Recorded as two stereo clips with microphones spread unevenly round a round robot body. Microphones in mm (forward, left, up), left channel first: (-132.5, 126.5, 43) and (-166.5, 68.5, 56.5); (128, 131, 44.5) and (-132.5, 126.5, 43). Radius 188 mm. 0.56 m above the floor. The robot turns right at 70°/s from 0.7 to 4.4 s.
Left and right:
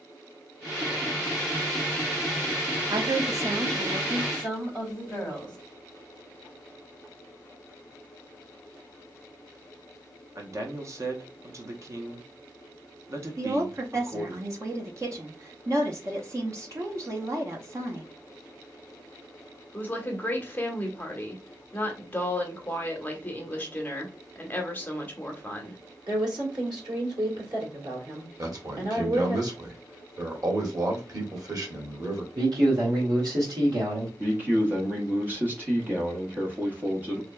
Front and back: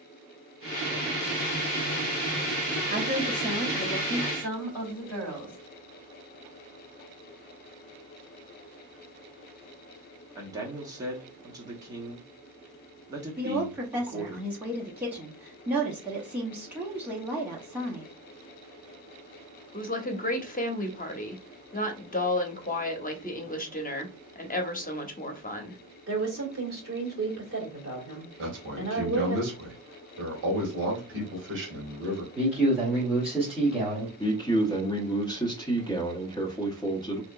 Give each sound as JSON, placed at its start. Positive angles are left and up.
{"t": 2.9, "sound": "a woman speaking", "azimuth_deg": -145, "distance_m": 0.8}
{"t": 4.3, "sound": "a woman speaking", "azimuth_deg": -85, "distance_m": 2.0}
{"t": 10.3, "sound": "a man speaking", "azimuth_deg": -115, "distance_m": 0.8}
{"t": 13.4, "sound": "a woman speaking", "azimuth_deg": -100, "distance_m": 0.8}
{"t": 19.7, "sound": "a woman speaking", "azimuth_deg": 40, "distance_m": 1.1}
{"t": 26.1, "sound": "a woman speaking", "azimuth_deg": -125, "distance_m": 2.5}
{"t": 28.4, "sound": "a man speaking", "azimuth_deg": -150, "distance_m": 1.9}
{"t": 32.4, "sound": "a man speaking", "azimuth_deg": -95, "distance_m": 1.8}
{"t": 34.2, "sound": "a man speaking", "azimuth_deg": -55, "distance_m": 1.0}